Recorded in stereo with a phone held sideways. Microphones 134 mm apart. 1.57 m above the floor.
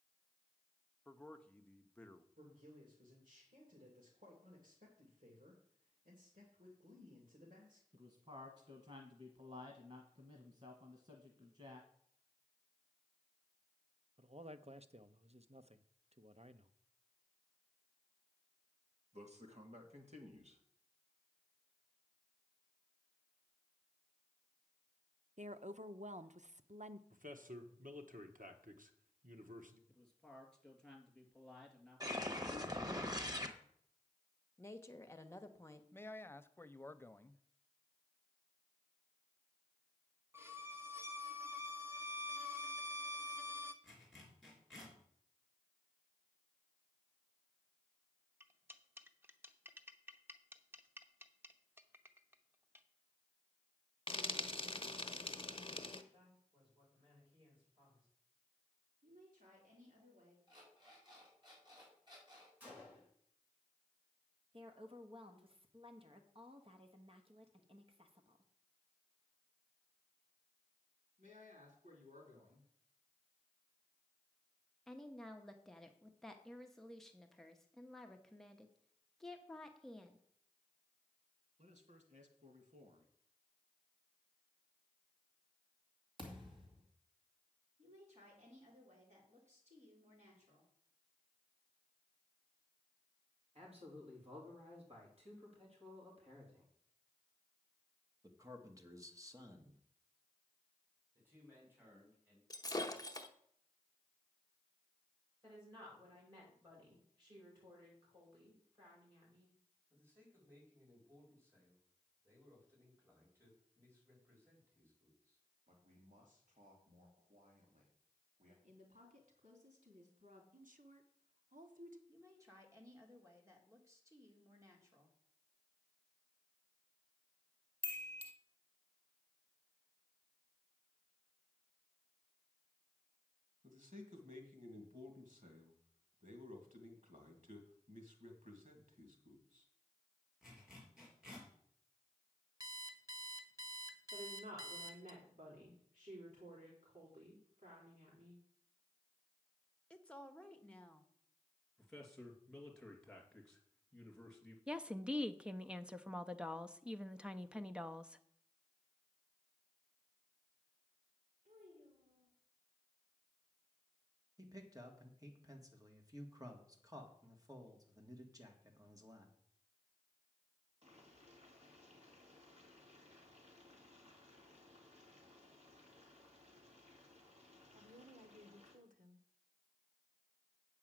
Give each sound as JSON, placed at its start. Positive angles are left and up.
{"t": 1.1, "sound": "a man speaking", "side_deg": 10, "distance_m": 0.8}
{"t": 2.4, "sound": "a man speaking", "side_deg": -85, "distance_m": 2.5}
{"t": 7.9, "sound": "a man speaking", "side_deg": -50, "distance_m": 1.3}
{"t": 14.2, "sound": "a man speaking", "side_deg": -50, "distance_m": 0.6}
{"t": 19.1, "sound": "a man speaking", "side_deg": -55, "distance_m": 1.7}
{"t": 25.4, "sound": "a woman speaking", "side_deg": -60, "distance_m": 0.6}
{"t": 27.1, "sound": "a man speaking", "side_deg": -80, "distance_m": 1.3}
{"t": 29.9, "sound": "a man speaking", "side_deg": 0, "distance_m": 2.5}
{"t": 32.0, "sound": "a whoosh", "side_deg": -30, "distance_m": 1.0}
{"t": 34.6, "sound": "a woman speaking", "side_deg": 20, "distance_m": 1.0}
{"t": 35.9, "sound": "a man speaking", "side_deg": 15, "distance_m": 0.5}
{"t": 40.3, "sound": "a violin", "side_deg": -20, "distance_m": 1.0}
{"t": 43.8, "sound": "a zipper", "side_deg": 0, "distance_m": 3.0}
{"t": 48.4, "sound": "cutlery clinking", "side_deg": -15, "distance_m": 0.7}
{"t": 54.1, "sound": "frying", "side_deg": 40, "distance_m": 0.8}
{"t": 56.1, "sound": "a man speaking", "side_deg": -40, "distance_m": 6.0}
{"t": 59.0, "sound": "a woman speaking", "side_deg": -75, "distance_m": 3.0}
{"t": 60.5, "sound": "an alarm clock", "side_deg": -35, "distance_m": 5.0}
{"t": 62.6, "sound": "a gunshot", "side_deg": -15, "distance_m": 6.5}
{"t": 64.5, "sound": "a woman speaking", "side_deg": -45, "distance_m": 1.1}
{"t": 71.2, "sound": "a man speaking", "side_deg": -75, "distance_m": 3.5}
{"t": 74.9, "sound": "a woman speaking", "side_deg": 0, "distance_m": 0.8}
{"t": 81.6, "sound": "a man speaking", "side_deg": -60, "distance_m": 1.9}
{"t": 86.2, "sound": "a thud", "side_deg": -35, "distance_m": 2.5}
{"t": 87.8, "sound": "a woman speaking", "side_deg": -55, "distance_m": 4.0}
{"t": 93.5, "sound": "a man speaking", "side_deg": -50, "distance_m": 4.5}
{"t": 98.2, "sound": "a man speaking", "side_deg": -25, "distance_m": 1.2}
{"t": 101.2, "sound": "a man speaking", "side_deg": -15, "distance_m": 4.0}
{"t": 102.5, "sound": "breaking glass", "side_deg": 25, "distance_m": 0.9}
{"t": 105.4, "sound": "a woman speaking", "side_deg": -35, "distance_m": 7.0}
{"t": 109.9, "sound": "a man speaking", "side_deg": -20, "distance_m": 4.5}
{"t": 115.7, "sound": "a man speaking", "side_deg": -65, "distance_m": 2.0}
{"t": 118.6, "sound": "a woman speaking", "side_deg": -70, "distance_m": 3.5}
{"t": 120.5, "sound": "a woman speaking", "side_deg": -75, "distance_m": 1.4}
{"t": 122.1, "sound": "a woman speaking", "side_deg": -20, "distance_m": 2.5}
{"t": 127.8, "sound": "a chime", "side_deg": -20, "distance_m": 1.0}
{"t": 133.6, "sound": "a man speaking", "side_deg": -70, "distance_m": 2.5}
{"t": 140.4, "sound": "a zipper", "side_deg": -10, "distance_m": 5.0}
{"t": 142.6, "sound": "an alarm clock", "side_deg": -25, "distance_m": 0.9}
{"t": 144.1, "sound": "a woman speaking", "side_deg": -75, "distance_m": 3.5}
{"t": 149.9, "sound": "a woman speaking", "side_deg": 10, "distance_m": 1.0}
{"t": 151.8, "sound": "a man speaking", "side_deg": 0, "distance_m": 2.5}
{"t": 154.7, "sound": "a woman speaking", "side_deg": -10, "distance_m": 0.5}
{"t": 161.4, "sound": "a child speaking", "side_deg": -75, "distance_m": 2.0}
{"t": 164.4, "sound": "a man speaking", "side_deg": -25, "distance_m": 1.6}
{"t": 170.8, "sound": "boiling", "side_deg": -55, "distance_m": 2.5}
{"t": 177.8, "sound": "a woman speaking", "side_deg": -75, "distance_m": 1.1}